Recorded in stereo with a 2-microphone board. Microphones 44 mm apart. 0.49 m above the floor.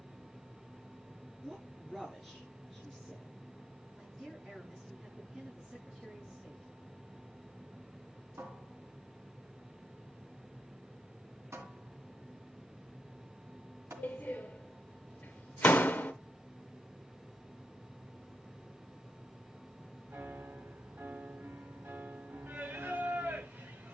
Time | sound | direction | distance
1.4 | a woman speaking | centre (ahead or behind) | 8 m
3.9 | a woman speaking | 15° right (ahead or behind) | 7 m
8.4 | a cupboard door | 70° right (ahead or behind) | 2 m
14.0 | a door slam | 35° left (ahead or behind) | 1.1 m
20.1 | a piano | 55° right (ahead or behind) | 1.4 m
22.5 | singing | 45° right (ahead or behind) | 1.5 m